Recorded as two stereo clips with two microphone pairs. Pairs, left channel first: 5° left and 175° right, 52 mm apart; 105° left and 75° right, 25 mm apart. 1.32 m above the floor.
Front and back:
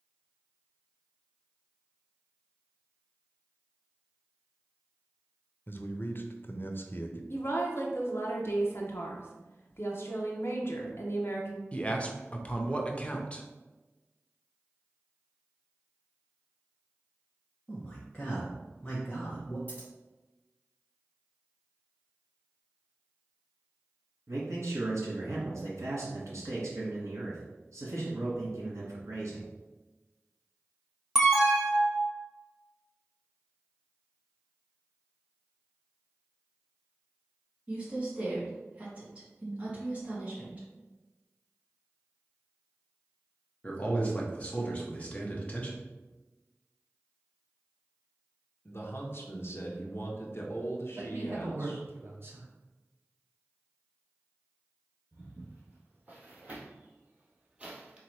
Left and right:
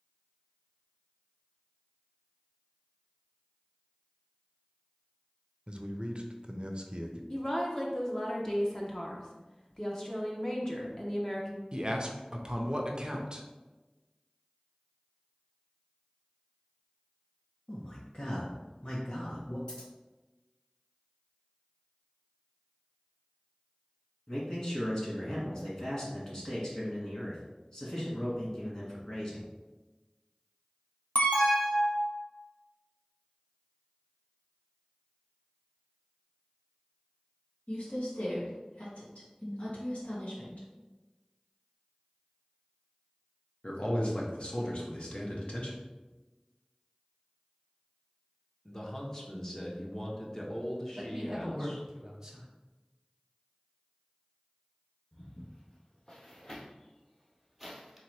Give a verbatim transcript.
As we reached the Nevsky, ac- He rides like those latter day centaurs, the Australian ranger and the American He asked upon what account. Eustace stared at it in utter astonishment. You're always like the soldiers when they stand at attention. The huntsman said he wanted the old Let she me have a word house. with you outside.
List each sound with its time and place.
5.7 s a man speaking: 30° right, 0.5 m
7.3 s a woman speaking: 45° left, 0.8 m
11.7 s a man speaking: 45° right, 0.6 m
17.7 s a man speaking: 80° left, 1.0 m
19.7 s scissors: 60° left, 1.4 m
24.3 s a man speaking: 165° left, 1.7 m
31.1 s an alarm: 110° left, 1.1 m
37.7 s a woman speaking: 120° left, 1.7 m
43.6 s a man speaking: 70° left, 1.1 m
48.6 s a man speaking: 40° left, 0.9 m
51.0 s a man speaking: 145° right, 0.9 m
55.1 s footsteps: 145° left, 2 m; by 58.0 s 165° right, 1.3 m